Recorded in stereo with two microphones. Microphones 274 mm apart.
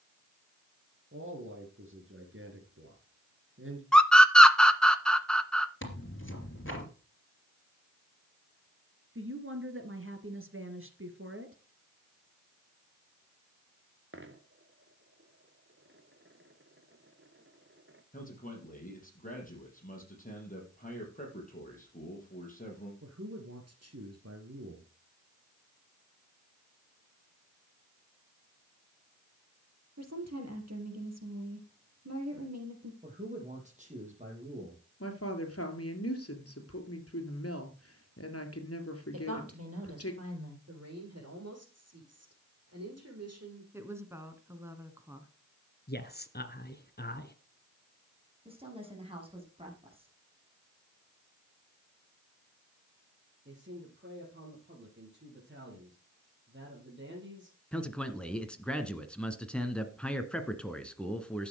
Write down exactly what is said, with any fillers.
All life was a gigantic flop. And do you wonder that my happiness vanished before it? Consequently, its graduates must attend a higher preparatory school for several... But who would want to choose by rule? For some time after Megan's wooing, Margaret remained with me. But who would want to choose by rule? My father found me a nuisance and put me through the mill, and I could never forget it. It got to be noticed, partic- finally. The rain had almost ceased. An intermission... It was about eleven o'clock. Yes, I, I. The stillness in the house was breathless. They seemed to prey upon the public in two battalions. That of the dandies. Consequently, its graduates must attend a higher preparatory school for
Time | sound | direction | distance
1.1 | a man speaking | 50° right (ahead or behind) | 2.5 m
3.9 | a scream | 5° left (ahead or behind) | 1.2 m
5.8 | tearing paper | 45° left (ahead or behind) | 3 m
9.2 | a woman speaking | 50° right (ahead or behind) | 2.5 m
14.1 | a dropped coin | 45° right (ahead or behind) | 2 m
18.1 | a man speaking | 30° left (ahead or behind) | 5.5 m
23.0 | a man speaking | 65° right (ahead or behind) | 2 m
30.0 | a woman speaking | 70° right (ahead or behind) | 3.5 m
33.0 | a man speaking | 25° right (ahead or behind) | 5.5 m
35.0 | a woman speaking | 60° left (ahead or behind) | 2.5 m
39.1 | a woman speaking | 60° right (ahead or behind) | 4 m
40.7 | a woman speaking | 65° right (ahead or behind) | 5.5 m
43.7 | a woman speaking | 10° right (ahead or behind) | 1.8 m
45.9 | a man speaking | 35° left (ahead or behind) | 1.5 m
48.5 | a woman speaking | 20° right (ahead or behind) | 7 m
53.5 | a man speaking | 40° right (ahead or behind) | 4.5 m
57.7 | a man speaking | 5° left (ahead or behind) | 1.6 m